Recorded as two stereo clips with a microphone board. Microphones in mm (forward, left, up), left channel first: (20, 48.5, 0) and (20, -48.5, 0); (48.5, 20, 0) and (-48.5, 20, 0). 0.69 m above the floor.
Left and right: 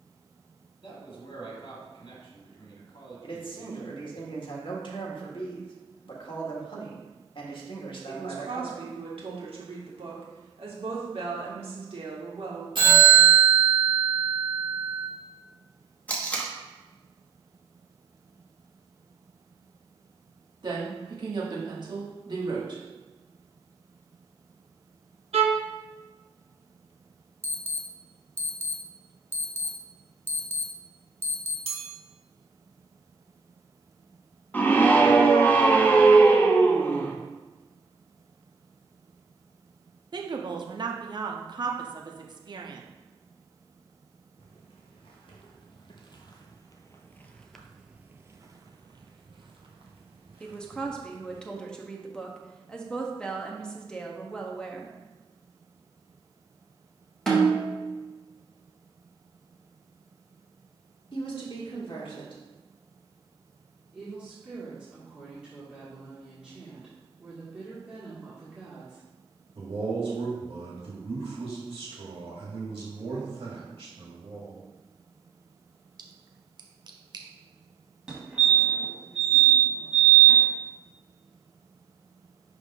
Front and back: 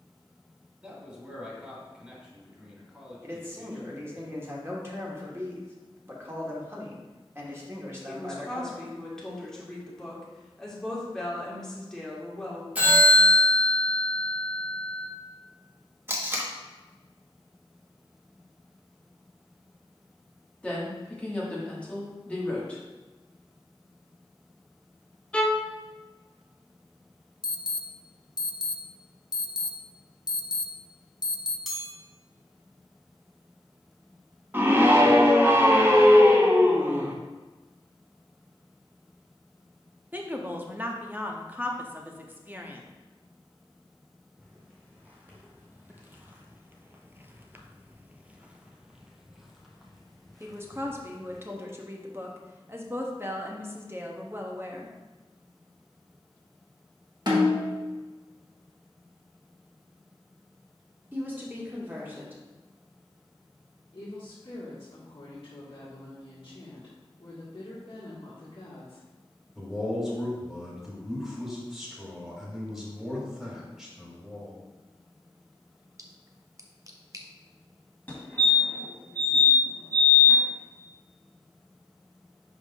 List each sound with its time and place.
0.8 s a man speaking: 110° left, 2.5 m
3.2 s a man speaking: 115° left, 1.5 m
8.1 s a woman speaking: 85° right, 1.6 m
12.8 s a bell: 105° right, 2 m
16.1 s tape being pulled: 145° left, 1.1 m
20.6 s a woman speaking: 75° right, 1.5 m
25.3 s a violin: 80° right, 0.6 m
27.4 s an alarm: 30° left, 0.6 m
31.7 s a chime: 95° right, 1.5 m
34.5 s a scream: 140° left, 0.6 m
40.1 s a woman speaking: 115° right, 0.8 m
44.4 s footsteps: 105° left, 1.9 m; by 51.4 s 90° right, 2 m
50.4 s a woman speaking: 160° left, 0.7 m
57.3 s a snare drum: 175° left, 1.4 m
61.1 s a woman speaking: 110° left, 1.7 m
63.9 s a woman speaking: 10° right, 1.7 m
69.5 s a man speaking: 95° right, 2.5 m
76.0 s a splash: 130° right, 0.6 m
78.1 s a fire alarm: 20° right, 1.8 m